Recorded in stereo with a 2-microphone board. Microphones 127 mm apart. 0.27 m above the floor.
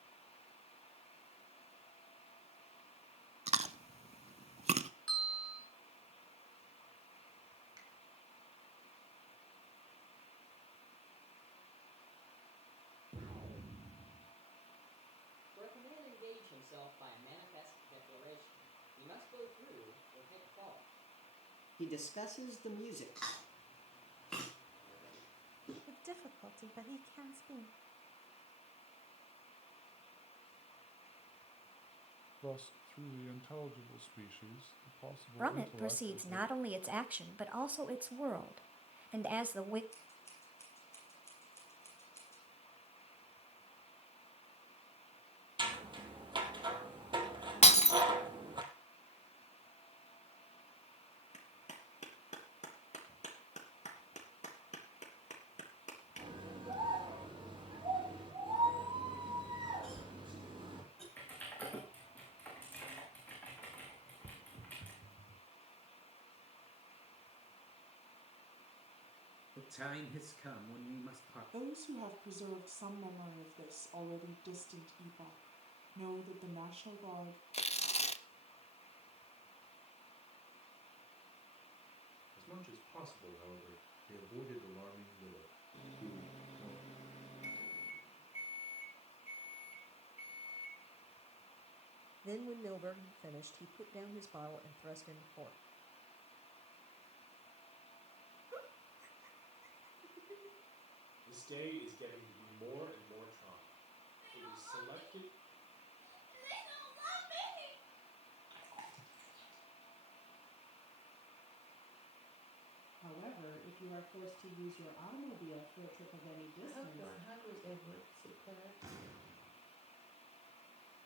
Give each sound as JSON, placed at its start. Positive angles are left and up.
{"t": 3.5, "sound": "chewing", "side_deg": -60, "distance_m": 0.6}
{"t": 5.1, "sound": "a bell", "side_deg": 5, "distance_m": 4.0}
{"t": 7.8, "sound": "a finger snap", "side_deg": -35, "distance_m": 2.5}
{"t": 13.1, "sound": "an explosion", "side_deg": -40, "distance_m": 2.0}
{"t": 15.6, "sound": "a man speaking", "side_deg": -20, "distance_m": 7.0}
{"t": 21.8, "sound": "a man speaking", "side_deg": 65, "distance_m": 3.5}
{"t": 23.1, "sound": "chewing", "side_deg": 5, "distance_m": 9.0}
{"t": 25.9, "sound": "a woman speaking", "side_deg": -20, "distance_m": 1.3}
{"t": 32.4, "sound": "a man speaking", "side_deg": 10, "distance_m": 1.1}
{"t": 35.4, "sound": "a woman speaking", "side_deg": -10, "distance_m": 1.2}
{"t": 39.9, "sound": "scissors", "side_deg": 20, "distance_m": 7.0}
{"t": 45.6, "sound": "scissors", "side_deg": -40, "distance_m": 2.5}
{"t": 47.6, "sound": "breaking glass", "side_deg": 55, "distance_m": 0.9}
{"t": 51.3, "sound": "a clap", "side_deg": 65, "distance_m": 2.5}
{"t": 56.2, "sound": "a scream", "side_deg": -40, "distance_m": 7.0}
{"t": 59.8, "sound": "a cough", "side_deg": 5, "distance_m": 9.0}
{"t": 61.2, "sound": "typing on a keyboard", "side_deg": 10, "distance_m": 7.0}
{"t": 64.2, "sound": "footsteps", "side_deg": -60, "distance_m": 1.0}
{"t": 69.6, "sound": "a man speaking", "side_deg": -5, "distance_m": 3.0}
{"t": 71.5, "sound": "a woman speaking", "side_deg": -55, "distance_m": 3.0}
{"t": 77.5, "sound": "tearing paper", "side_deg": 55, "distance_m": 0.7}
{"t": 82.4, "sound": "a man speaking", "side_deg": 5, "distance_m": 5.0}
{"t": 85.7, "sound": "a microwave", "side_deg": 60, "distance_m": 4.0}
{"t": 92.2, "sound": "a woman speaking", "side_deg": -20, "distance_m": 1.1}
{"t": 98.5, "sound": "a giggle", "side_deg": -25, "distance_m": 1.9}
{"t": 101.3, "sound": "a man speaking", "side_deg": -35, "distance_m": 7.5}
{"t": 104.2, "sound": "crying", "side_deg": -20, "distance_m": 6.5}
{"t": 108.5, "sound": "chewing", "side_deg": -40, "distance_m": 5.0}
{"t": 113.0, "sound": "a woman speaking", "side_deg": 45, "distance_m": 3.5}
{"t": 116.6, "sound": "a woman speaking", "side_deg": 10, "distance_m": 8.5}
{"t": 118.8, "sound": "an explosion", "side_deg": -30, "distance_m": 3.5}